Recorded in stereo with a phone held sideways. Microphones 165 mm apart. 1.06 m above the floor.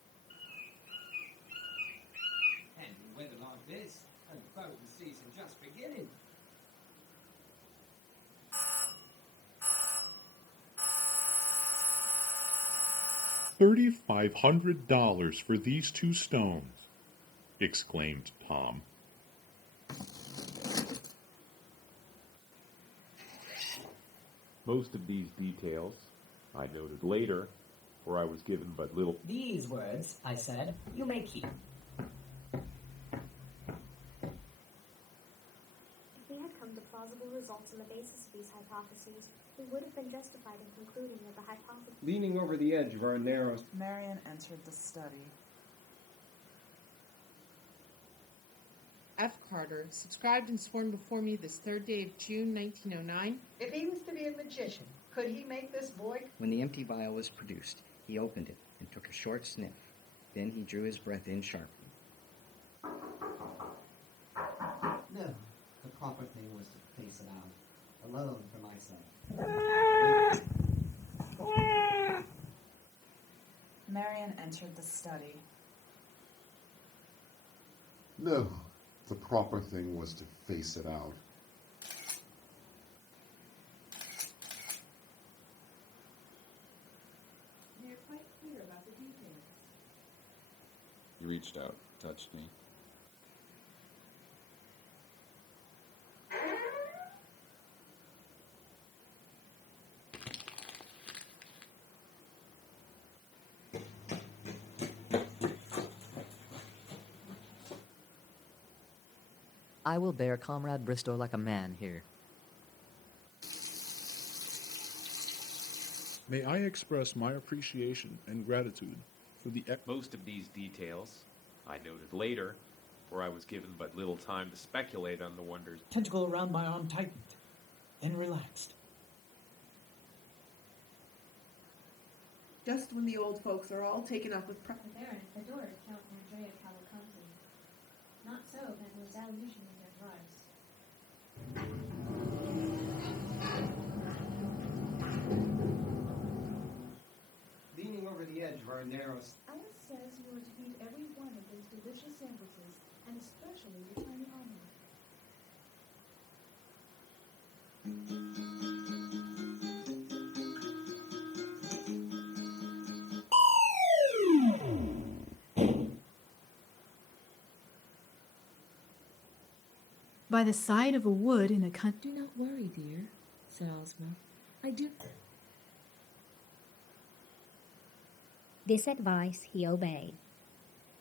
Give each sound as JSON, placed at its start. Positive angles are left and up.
{"t": 0.3, "sound": "a bird", "side_deg": -55, "distance_m": 5.0}
{"t": 2.8, "sound": "a man speaking", "side_deg": -40, "distance_m": 7.5}
{"t": 8.5, "sound": "a doorbell", "side_deg": 10, "distance_m": 3.0}
{"t": 13.6, "sound": "a man speaking", "side_deg": -55, "distance_m": 0.8}
{"t": 19.9, "sound": "scissors", "side_deg": 20, "distance_m": 1.3}
{"t": 23.2, "sound": "a zipper", "side_deg": -50, "distance_m": 7.5}
{"t": 24.7, "sound": "a man speaking", "side_deg": -30, "distance_m": 0.8}
{"t": 29.2, "sound": "a man speaking", "side_deg": 40, "distance_m": 5.5}
{"t": 30.7, "sound": "footsteps", "side_deg": -30, "distance_m": 6.0}
{"t": 36.1, "sound": "a woman speaking", "side_deg": -10, "distance_m": 3.5}
{"t": 42.0, "sound": "a man speaking", "side_deg": -75, "distance_m": 1.6}
{"t": 43.7, "sound": "a woman speaking", "side_deg": -20, "distance_m": 2.0}
{"t": 49.2, "sound": "a woman speaking", "side_deg": -55, "distance_m": 1.4}
{"t": 53.6, "sound": "a woman speaking", "side_deg": -5, "distance_m": 4.5}
{"t": 56.4, "sound": "a man speaking", "side_deg": 65, "distance_m": 1.3}
{"t": 62.8, "sound": "knocking", "side_deg": -20, "distance_m": 9.0}
{"t": 65.1, "sound": "a man speaking", "side_deg": -25, "distance_m": 8.5}
{"t": 69.2, "sound": "a cat meowing", "side_deg": 15, "distance_m": 1.0}
{"t": 73.9, "sound": "a woman speaking", "side_deg": -20, "distance_m": 5.0}
{"t": 78.2, "sound": "a man speaking", "side_deg": -20, "distance_m": 2.5}
{"t": 81.8, "sound": "a camera shutter", "side_deg": -25, "distance_m": 7.5}
{"t": 87.7, "sound": "a woman speaking", "side_deg": -30, "distance_m": 9.5}
{"t": 91.2, "sound": "a man speaking", "side_deg": 35, "distance_m": 1.4}
{"t": 96.3, "sound": "a squeak", "side_deg": 65, "distance_m": 5.5}
{"t": 100.1, "sound": "crumpling", "side_deg": 5, "distance_m": 1.9}
{"t": 103.7, "sound": "running footsteps", "side_deg": 45, "distance_m": 3.5}
{"t": 109.8, "sound": "a man speaking", "side_deg": -5, "distance_m": 0.6}
{"t": 113.4, "sound": "a running tap", "side_deg": -20, "distance_m": 2.0}
{"t": 116.3, "sound": "a man speaking", "side_deg": 60, "distance_m": 0.6}
{"t": 119.9, "sound": "a man speaking", "side_deg": 0, "distance_m": 2.0}
{"t": 125.9, "sound": "a man speaking", "side_deg": -35, "distance_m": 1.7}
{"t": 132.7, "sound": "a woman speaking", "side_deg": 60, "distance_m": 2.5}
{"t": 134.8, "sound": "a woman speaking", "side_deg": -25, "distance_m": 6.5}
{"t": 141.4, "sound": "a sliding door", "side_deg": -50, "distance_m": 8.0}
{"t": 147.7, "sound": "a man speaking", "side_deg": -50, "distance_m": 8.0}
{"t": 149.5, "sound": "a woman speaking", "side_deg": -15, "distance_m": 5.0}
{"t": 154.0, "sound": "dishes clattering", "side_deg": -30, "distance_m": 4.5}
{"t": 157.8, "sound": "a guitar", "side_deg": -40, "distance_m": 7.0}
{"t": 163.3, "sound": "crushing", "side_deg": -40, "distance_m": 0.9}
{"t": 170.3, "sound": "a woman speaking", "side_deg": 0, "distance_m": 1.0}
{"t": 172.0, "sound": "a woman speaking", "side_deg": -80, "distance_m": 1.2}
{"t": 175.0, "sound": "a clunk", "side_deg": -10, "distance_m": 3.0}
{"t": 178.7, "sound": "a woman speaking", "side_deg": 45, "distance_m": 0.6}